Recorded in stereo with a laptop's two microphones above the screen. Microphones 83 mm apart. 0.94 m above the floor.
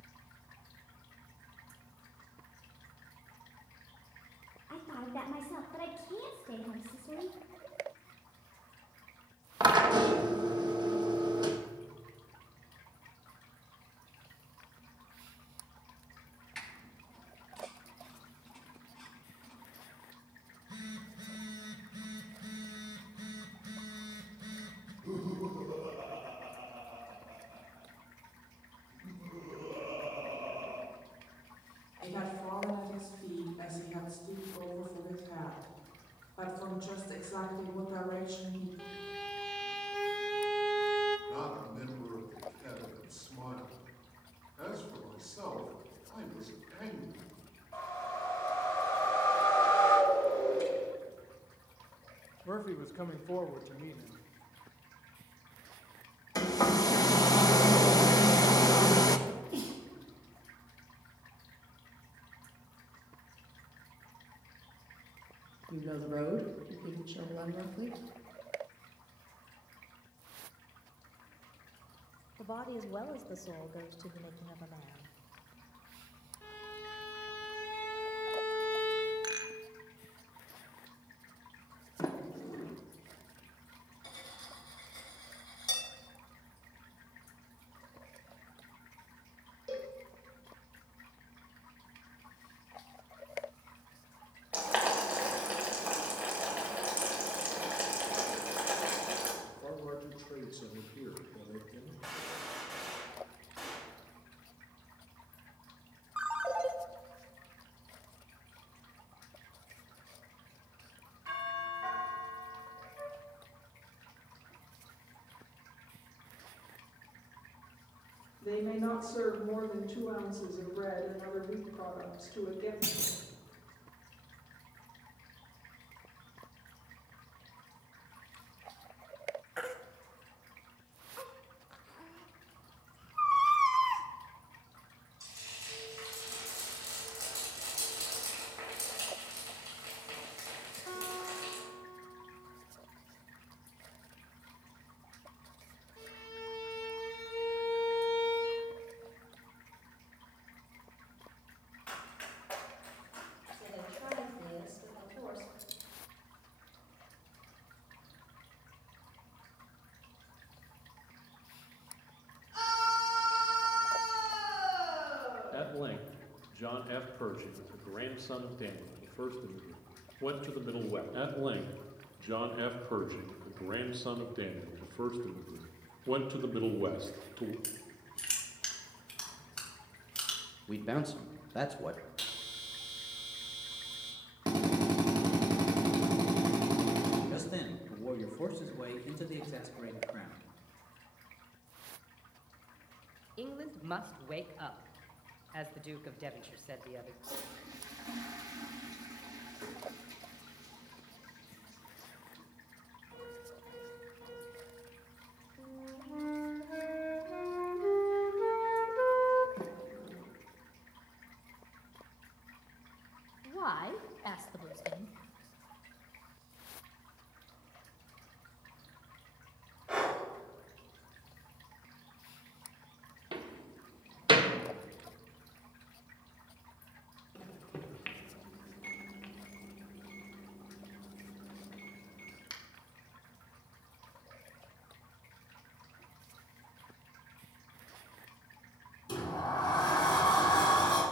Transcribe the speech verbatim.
I thought of that myself, but I can't stay home, Cicely. He had fallen at his feet as he had stooped over for his hat, but from just exactly what direction he... Not a member of the cabinet smiled. As for myself, I was angry. Murphy was coming forward to meet him. You know the road? Repeated Chauvelin roughly. The body as well as the soul goes to the making of a man. Over here, Brotherkin. They may not serve more than two ounces of bread and other wheat products to a guest. At length, John F. Pershing, the grandson of Daniel, the first interview, went to the Middle West. At length, John F. Pershing, the grandson of Daniel, the first interview, went to the Middle West to... We'd bounce him, that's what. Just then, the warrior forced his way into the exasperated crowd. England must wake up, as the Duke of Devonshire said the other day. Why? Asked the Blueskin.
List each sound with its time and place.
4.7 s a woman speaking: 30° left (ahead or behind), 0.8 m
9.6 s a drill: 60° right (ahead or behind), 1.0 m
16.6 s a squeak: 5° left (ahead or behind), 2.5 m
20.4 s a phone buzzing: 55° right (ahead or behind), 1.2 m
25.0 s laughter: 85° right, 4 m
32.0 s a woman speaking: 65° left (ahead or behind), 3 m
38.8 s a violin: 5° left (ahead or behind), 0.5 m
41.3 s a man speaking: 5° right (ahead or behind), 2 m
47.7 s a whoosh: 50° left (ahead or behind), 5 m
52.5 s a man speaking: 35° left (ahead or behind), 0.6 m
56.4 s a hair dryer: 50° left (ahead or behind), 0.6 m
59.3 s a sneeze: 45° right (ahead or behind), 1.3 m
65.7 s a woman speaking: 60° right (ahead or behind), 1.3 m
72.4 s a woman speaking: 45° left (ahead or behind), 0.6 m
76.4 s a violin: 30° left (ahead or behind), 1.5 m
79.2 s a rattle: 55° right (ahead or behind), 0.5 m
82.0 s a sliding door: 45° left (ahead or behind), 1.0 m
84.0 s cutlery clinking: 65° left (ahead or behind), 4.5 m
89.7 s a cowbell: 55° right (ahead or behind), 1.4 m
94.5 s boiling: 20° right (ahead or behind), 1.7 m
99.4 s a man speaking: 60° left (ahead or behind), 1.2 m
102.0 s a gunshot: centre (ahead or behind), 4.5 m
106.2 s a ringtone: 15° right (ahead or behind), 1.0 m
111.3 s a doorbell: 45° right (ahead or behind), 5 m
113.0 s a flute: 30° left (ahead or behind), 1.4 m
118.4 s a woman speaking: 70° left (ahead or behind), 2.5 m
122.8 s a clunk: 35° right (ahead or behind), 1.1 m
129.6 s a baby crying: 5° right (ahead or behind), 0.9 m
135.2 s frying: 50° right (ahead or behind), 4 m
140.9 s a guitar: 70° left (ahead or behind), 3 m
146.0 s a violin: 55° left (ahead or behind), 5 m
151.9 s running footsteps: 15° left (ahead or behind), 5 m; by 154.5 s 55° left (ahead or behind), 3 m
153.5 s a woman speaking: 80° right, 3.5 m
155.6 s a dropped coin: 45° left (ahead or behind), 0.7 m
162.5 s a scream: 55° right (ahead or behind), 2.5 m
165.5 s a man speaking: 45° left (ahead or behind), 1.0 m
171.1 s a man speaking: 60° right (ahead or behind), 0.9 m
177.6 s crushing: 10° left (ahead or behind), 1.8 m
180.7 s a man speaking: 5° left (ahead or behind), 0.5 m
182.2 s a bell: centre (ahead or behind), 3.5 m
184.5 s a drill: 60° right (ahead or behind), 1.6 m
187.3 s a man speaking: 35° left (ahead or behind), 0.9 m
193.4 s a man speaking: 15° right (ahead or behind), 0.5 m
197.2 s a toilet flushing: 45° right (ahead or behind), 0.8 m
203.1 s a piano: 55° right (ahead or behind), 4 m
205.6 s a flute: 10° left (ahead or behind), 1.2 m
209.6 s a sliding door: 55° left (ahead or behind), 0.8 m
213.4 s a woman speaking: 50° left (ahead or behind), 0.7 m
219.9 s breathing: 15° right (ahead or behind), 4.5 m
223.3 s a door slam: 75° right (ahead or behind), 0.7 m
227.3 s a microwave: 20° left (ahead or behind), 1.0 m
232.5 s a finger snap: 60° left (ahead or behind), 0.8 m
239.1 s a sliding door: 60° left (ahead or behind), 1.7 m